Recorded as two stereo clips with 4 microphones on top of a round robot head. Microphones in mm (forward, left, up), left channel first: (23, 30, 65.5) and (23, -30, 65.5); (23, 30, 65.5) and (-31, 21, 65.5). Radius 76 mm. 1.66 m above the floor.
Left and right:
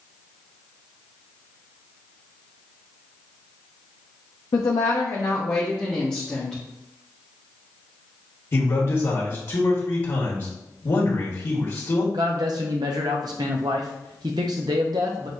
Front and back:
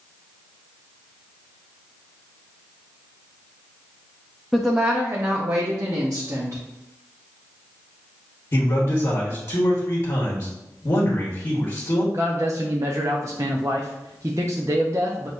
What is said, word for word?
But the latter had not waited an instant. He rubbed his eyes two or three times, wondering if he were still... God destined he measured out the span of life. He fixed the day of death, but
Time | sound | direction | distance
4.5 | a woman speaking | 100° left | 0.5 m
8.5 | a man speaking | 55° left | 1.3 m
12.1 | a man speaking | 120° right | 0.6 m